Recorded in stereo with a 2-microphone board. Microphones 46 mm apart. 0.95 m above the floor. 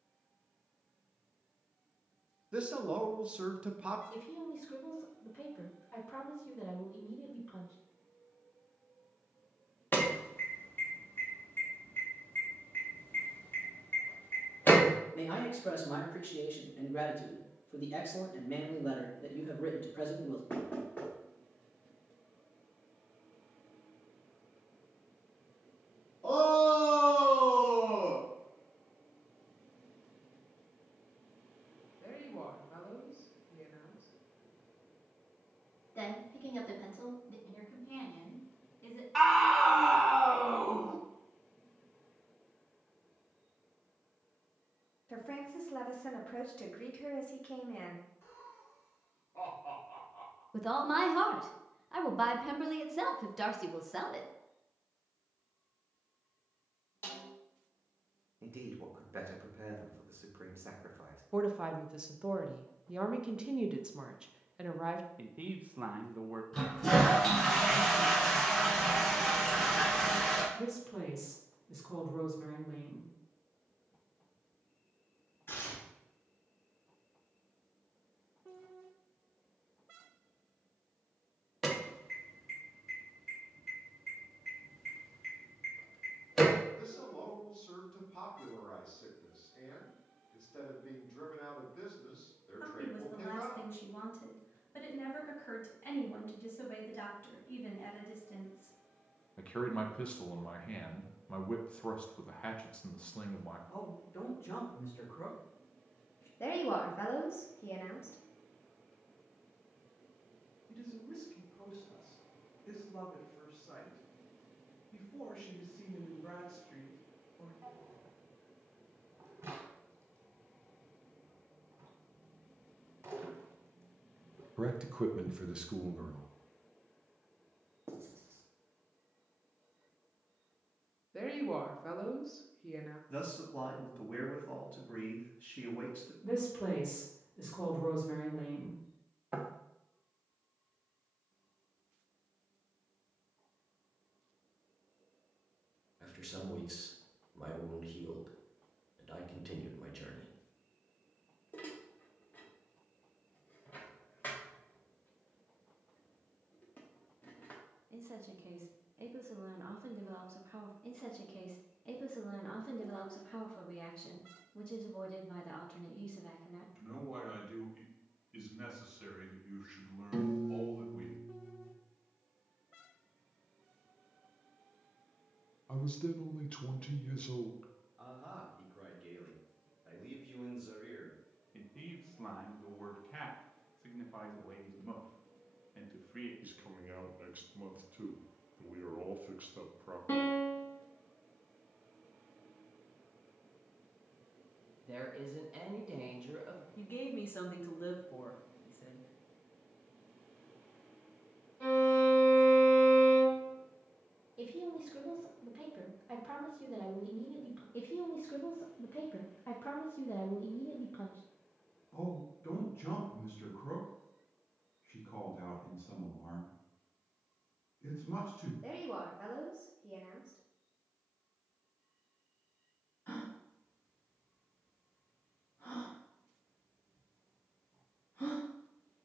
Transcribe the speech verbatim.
This alone will serve to pop. If he only scribbles the paper, I promise you that I will immediately punch. May I express my appreciation and gratitude for the excellent and manly letter that you have written to President Wilson. Oh! There you are, fellows, he announced. Then, picking up the pencil, the and your companion is it. Oh! Sir Francis Levison approached to greet her as he came in. With all my heart. I will buy Pemberley itself if Darcy will sell it. Indeed, what could better prepare them for the supreme sacrifice? Fortified with this authority, the army continued its march and arrived. In thieves' slang, the word This place is called Rosemary Lane. This alone will serve to popularize sickness, and instead of being driven out of business, their Puppy trade will pick up. Puppy was the last thing she wanted, but it never occurred to anyone to disobey the doctor, even at a distance. I carried my pistol in my hand, my whip thrust with the hatchets in the sling of my... Oh, don't jump, Mister Crook. There you are, fellows, he announced. It is a risky process, this love at first sight. Before she has seen him in Bradstreet, or... Correct equipment for the schoolgirl. There you are, fellows, he announced. Thus supplied with the wherewithal to breathe, she awaits to... This place is called Rosemary Lane. After some weeks, my wound healed, and I continued my journey. In such a case, Apis alone often develops a powerful. In such a case, Apis alone often develops a powerful reaction, which is avoided by the alternate use of aconite. To know what I do, it is necessary that you should learn all that we. I was then only twenty years old. Aha, he cried gaily. I leave you in Zaire. In thieves' slang, the word cat signifies a lady's muff, and to free it... He's coming out next month, too, and we are all fixed up properly. There isn't any danger of... You gave me something to live for, he said. If he only scribbles the paper, I promise you that I will immediately... If he only scribbles the paper, I promise you that I will immediately punch. Oh, don't jump, Mister Crook, she called out in some alarm. It's much too... There you are, fellows, he announced.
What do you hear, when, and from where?
2.5 s a man speaking: 25° right (ahead or behind), 0.5 m
4.1 s a woman speaking: 40° left (ahead or behind), 2.5 m
9.9 s an alarm: 45° left (ahead or behind), 0.8 m
15.1 s a man speaking: 40° left (ahead or behind), 1.6 m
20.5 s knocking: 35° left (ahead or behind), 1.7 m
26.2 s a shout: 40° left (ahead or behind), 2 m
32.0 s a woman speaking: 60° left (ahead or behind), 1.5 m
36.0 s a woman speaking: 50° left (ahead or behind), 1.9 m
37.5 s a woman speaking: 50° left (ahead or behind), 1.5 m
39.1 s a scream: centre (ahead or behind), 1.5 m
45.1 s a woman speaking: 25° left (ahead or behind), 1.1 m
48.2 s laughter: 60° left (ahead or behind), 1.4 m
50.5 s a woman speaking: 5° right (ahead or behind), 0.5 m
57.0 s a snare drum: 55° left (ahead or behind), 1.7 m
58.4 s a man speaking: 65° right (ahead or behind), 0.9 m
61.3 s a woman speaking: 20° right (ahead or behind), 0.5 m
65.2 s a man speaking: 35° right (ahead or behind), 0.5 m
66.5 s a toilet flushing: 10° left (ahead or behind), 2 m
70.5 s a woman speaking: centre (ahead or behind), 1.7 m
75.5 s tearing paper: 60° left (ahead or behind), 0.8 m
81.6 s an alarm: 5° left (ahead or behind), 0.9 m
86.8 s a man speaking: 25° left (ahead or behind), 2.5 m
92.6 s a woman speaking: 55° left (ahead or behind), 1.4 m
99.4 s a man speaking: 20° left (ahead or behind), 0.6 m
103.7 s a man speaking: 70° left (ahead or behind), 1.3 m
106.4 s a woman speaking: 60° left (ahead or behind), 1.0 m
110.7 s a woman speaking: 30° left (ahead or behind), 2.5 m
117.6 s a drawer: 70° right (ahead or behind), 1.4 m
124.6 s a man speaking: 20° right (ahead or behind), 0.5 m
127.9 s writing: 65° right (ahead or behind), 0.8 m
131.1 s a woman speaking: 5° left (ahead or behind), 0.8 m
133.1 s a man speaking: 30° left (ahead or behind), 1.2 m
136.2 s a woman speaking: 25° left (ahead or behind), 1.6 m
139.3 s knocking: 35° right (ahead or behind), 0.7 m
146.0 s a man speaking: 5° right (ahead or behind), 1.1 m
151.5 s dishes clattering: 40° left (ahead or behind), 0.7 m
157.9 s a woman speaking: 70° right (ahead or behind), 0.7 m
160.8 s a woman speaking: 20° left (ahead or behind), 0.8 m
166.8 s a man speaking: 10° right (ahead or behind), 1.3 m
170.1 s a piano: 10° right (ahead or behind), 0.9 m
175.7 s a man speaking: 20° left (ahead or behind), 0.5 m
178.0 s a man speaking: centre (ahead or behind), 1.1 m
181.5 s a man speaking: 5° left (ahead or behind), 0.9 m
186.4 s a man speaking: 35° right (ahead or behind), 0.6 m
190.1 s a piano: 55° left (ahead or behind), 0.9 m
194.8 s a woman speaking: 15° right (ahead or behind), 0.6 m
196.8 s a woman speaking: 50° left (ahead or behind), 0.7 m
201.6 s a violin: 45° left (ahead or behind), 2 m
204.4 s a woman speaking: 15° right (ahead or behind), 0.9 m
207.7 s a woman speaking: 50° left (ahead or behind), 0.5 m
211.9 s a man speaking: 65° left (ahead or behind), 1.8 m
218.6 s a woman speaking: 5° left (ahead or behind), 0.9 m
223.1 s a gasp: 40° left (ahead or behind), 1.4 m